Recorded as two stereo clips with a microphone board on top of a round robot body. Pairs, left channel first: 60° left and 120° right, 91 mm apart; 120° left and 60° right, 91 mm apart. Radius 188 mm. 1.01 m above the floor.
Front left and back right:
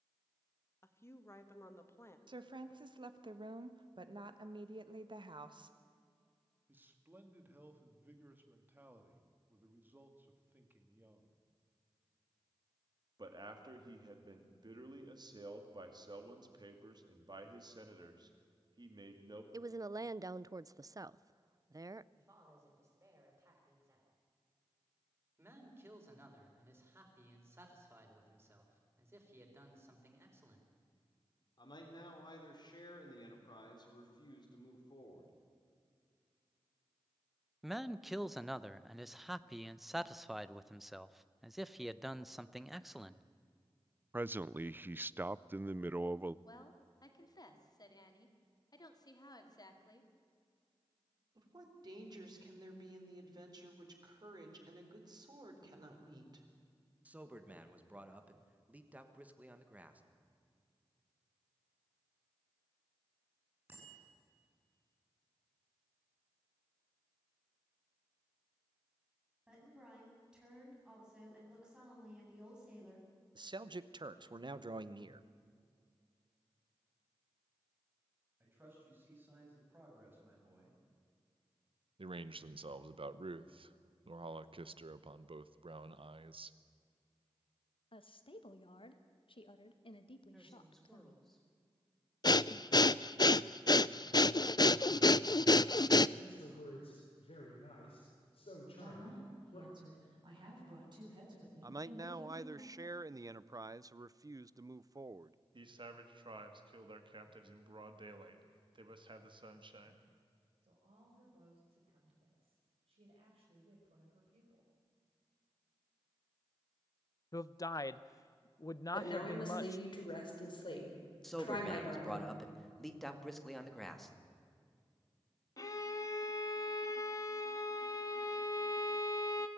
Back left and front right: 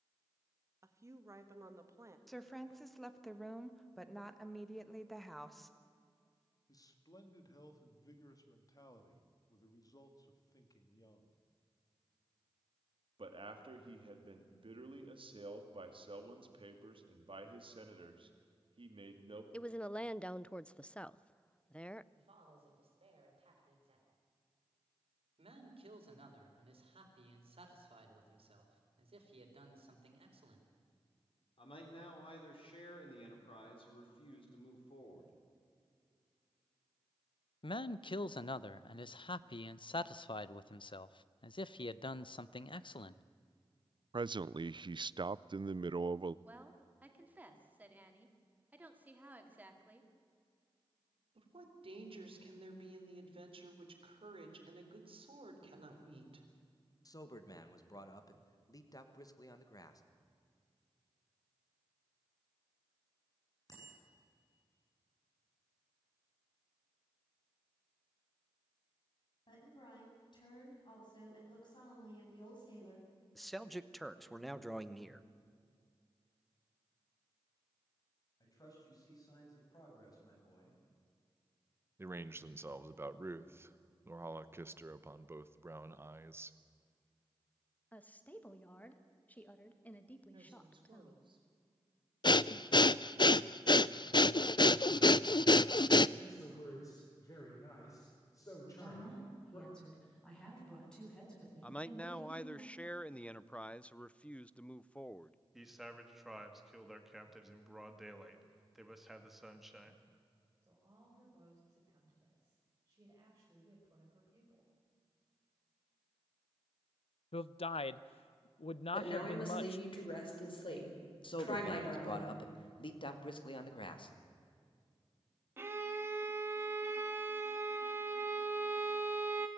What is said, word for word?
A few ripen on the plant. Sir Francis left the room, but not immediately the house. His splendid health and vigorous mentality were the results of thinking young. But after he had been bitterly assailed by Selwyn's papers and by his senators, he made no... It was in a land down towards the south. There... The followers of despair attacked the exile. Man kills another and is happy and satisfied with himself, as if he had done something excellent. I might now either share in the enterprise or refuse to move forward. Man kills another and is happy and satisfied with himself, as if he had done something excellent. Presently he stopped in the middle of a... Well, I confess, said Annie. I don't see how exactly. But what dangers can there be in the adventure which courage and a good sword cannot meet? A sobered man was brought up and leaped out briskly on the grass. Button Bright turned also and looked solemnly at the old sailor. The Seljuk Turks were now drawing near. I trust you see signs of progress, my boy. They ranged themselves about Ruth. Norhala kissed her upon both brown eyes. A stable yard, she uttered in a deeply Nursing shocked tone. The words, very nice, so charming, he answered. I have brought two heads with me. I might now either share in the enterprise or refuse to move forward. These savage tribes kill their captives in broad daylight. They must have the sunshine. So all her boasts had come to this. She had actually whipped one of her people. To have died would not but have been much. Now I must leave you to rest and sleep. A sobered man was brought up and leaped out briskly on the grass.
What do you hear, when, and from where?
0.8 s a woman speaking: straight ahead, 2 m
2.3 s a woman speaking: 150° right, 1.6 m
6.7 s a man speaking: 170° left, 2 m
13.2 s a man speaking: 80° right, 2.5 m
19.5 s a woman speaking: 165° right, 0.6 m
22.1 s a woman speaking: 60° right, 5 m
25.4 s a man speaking: 55° right, 4.5 m
31.6 s a man speaking: 100° left, 3.5 m
37.6 s a man speaking: 150° left, 0.7 m
44.1 s a man speaking: 55° right, 0.6 m
46.5 s a woman speaking: 15° left, 2.5 m
51.4 s a woman speaking: 80° right, 4 m
57.0 s a man speaking: 165° left, 1.7 m
63.7 s a bicycle bell: 170° left, 9 m
69.5 s a woman speaking: 160° left, 8.5 m
73.3 s a man speaking: 150° right, 1.1 m
78.4 s a man speaking: 170° left, 6 m
82.0 s a man speaking: 120° right, 1.1 m
87.9 s a woman speaking: 50° left, 1.9 m
90.3 s a woman speaking: 35° right, 3 m
92.2 s breathing: 95° left, 0.6 m
96.2 s a man speaking: 65° left, 4 m
98.7 s a woman speaking: 155° right, 9.5 m
101.6 s a man speaking: 165° right, 0.7 m
105.5 s a man speaking: 145° right, 2.5 m
110.6 s a woman speaking: 120° right, 5.5 m
117.3 s a man speaking: 110° left, 0.6 m
118.9 s a woman speaking: 95° left, 5.5 m
121.2 s a man speaking: 145° left, 2 m
125.6 s a violin: 5° left, 0.8 m